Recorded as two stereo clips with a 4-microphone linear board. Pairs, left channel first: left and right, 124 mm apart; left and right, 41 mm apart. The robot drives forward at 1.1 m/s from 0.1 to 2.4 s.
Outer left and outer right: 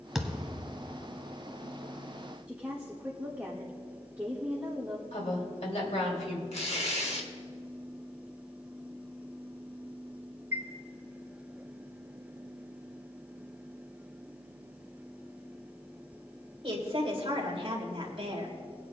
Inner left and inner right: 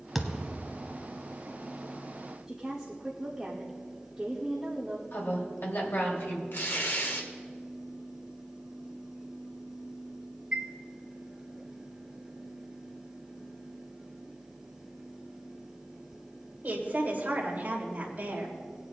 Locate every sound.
0.1 s a thud: 5° right (ahead or behind), 1.0 m; by 0.8 s centre (ahead or behind), 1.6 m
2.5 s a woman speaking: 15° right (ahead or behind), 1.5 m
5.1 s a woman speaking: 70° left (ahead or behind), 2.5 m
6.5 s tearing paper: 65° left (ahead or behind), 1.4 m
10.5 s a chime: 25° right (ahead or behind), 1.7 m
16.6 s a woman speaking: 50° right (ahead or behind), 2.5 m